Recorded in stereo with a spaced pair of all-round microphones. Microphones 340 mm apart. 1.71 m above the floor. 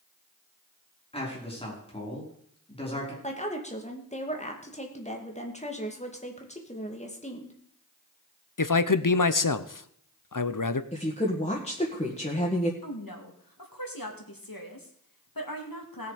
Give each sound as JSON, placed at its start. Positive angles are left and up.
{"t": 1.1, "sound": "a man speaking", "side_deg": 15, "distance_m": 5.0}
{"t": 3.2, "sound": "a woman speaking", "side_deg": 20, "distance_m": 2.5}
{"t": 8.6, "sound": "a man speaking", "side_deg": 65, "distance_m": 0.8}
{"t": 10.9, "sound": "a woman speaking", "side_deg": 20, "distance_m": 1.7}
{"t": 12.8, "sound": "a woman speaking", "side_deg": 80, "distance_m": 2.5}